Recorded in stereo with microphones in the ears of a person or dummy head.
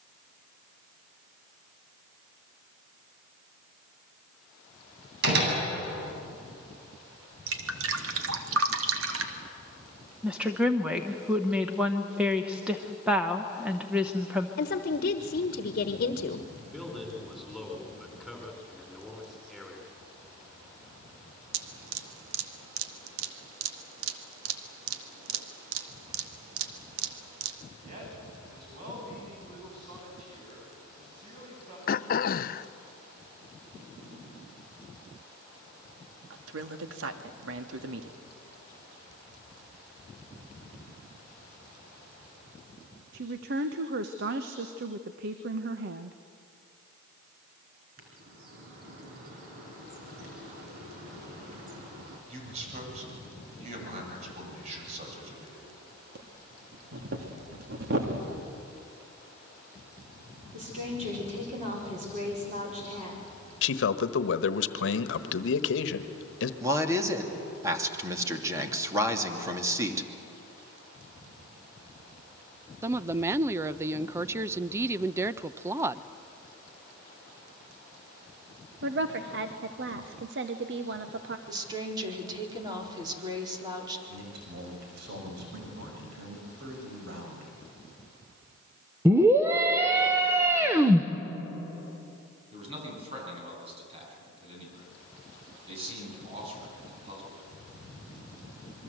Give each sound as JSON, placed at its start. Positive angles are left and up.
{"t": 5.2, "sound": "a door slam", "side_deg": -65, "distance_m": 8.5}
{"t": 7.5, "sound": "dripping", "side_deg": -75, "distance_m": 1.9}
{"t": 10.2, "sound": "a woman speaking", "side_deg": -10, "distance_m": 1.0}
{"t": 14.6, "sound": "a woman speaking", "side_deg": 50, "distance_m": 1.2}
{"t": 16.7, "sound": "a man speaking", "side_deg": 0, "distance_m": 4.5}
{"t": 21.5, "sound": "dripping", "side_deg": -85, "distance_m": 1.7}
{"t": 27.8, "sound": "a man speaking", "side_deg": -50, "distance_m": 10.0}
{"t": 31.9, "sound": "throat clearing", "side_deg": 40, "distance_m": 0.5}
{"t": 36.3, "sound": "a man speaking", "side_deg": -85, "distance_m": 1.8}
{"t": 43.1, "sound": "a woman speaking", "side_deg": -60, "distance_m": 1.2}
{"t": 48.0, "sound": "a bird", "side_deg": -55, "distance_m": 4.0}
{"t": 52.3, "sound": "a man speaking", "side_deg": -40, "distance_m": 9.0}
{"t": 56.1, "sound": "breathing", "side_deg": -60, "distance_m": 2.5}
{"t": 60.5, "sound": "a woman speaking", "side_deg": -40, "distance_m": 4.5}
{"t": 63.6, "sound": "a man speaking", "side_deg": 80, "distance_m": 1.3}
{"t": 66.6, "sound": "a man speaking", "side_deg": -15, "distance_m": 2.5}
{"t": 72.8, "sound": "a woman speaking", "side_deg": -15, "distance_m": 0.6}
{"t": 78.8, "sound": "a woman speaking", "side_deg": -60, "distance_m": 0.9}
{"t": 81.5, "sound": "a woman speaking", "side_deg": -25, "distance_m": 4.0}
{"t": 84.1, "sound": "a man speaking", "side_deg": -70, "distance_m": 7.0}
{"t": 89.0, "sound": "a scream", "side_deg": -15, "distance_m": 0.9}
{"t": 92.5, "sound": "a man speaking", "side_deg": -35, "distance_m": 10.0}